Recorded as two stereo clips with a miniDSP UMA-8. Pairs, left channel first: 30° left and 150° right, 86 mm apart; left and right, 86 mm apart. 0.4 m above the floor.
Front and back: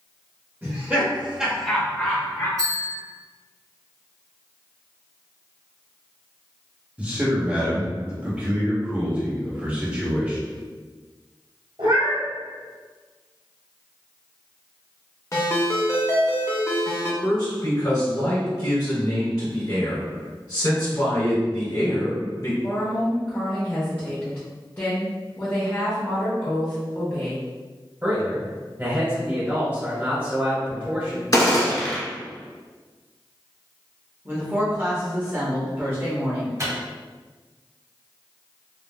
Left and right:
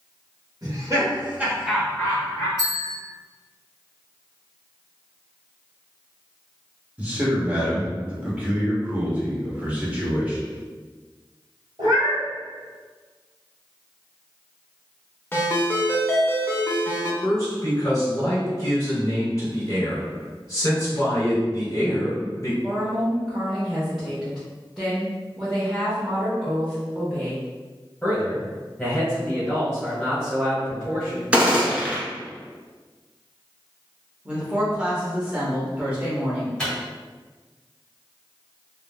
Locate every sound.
0.6 s laughter: 100° right, 1.2 m; by 2.5 s 75° left, 1.0 m
2.6 s a bell: 120° right, 1.5 m
7.0 s a man speaking: 125° right, 0.7 m
11.8 s a cat meowing: 130° right, 1.9 m
15.3 s a ringtone: 50° left, 0.7 m
17.2 s a man speaking: 60° left, 1.5 m
22.6 s a woman speaking: 10° right, 0.9 m
28.0 s a man speaking: 170° left, 1.2 m
31.3 s a gunshot: 15° right, 0.8 m
34.2 s a woman speaking: 150° right, 0.8 m
36.6 s a microwave: 170° left, 1.1 m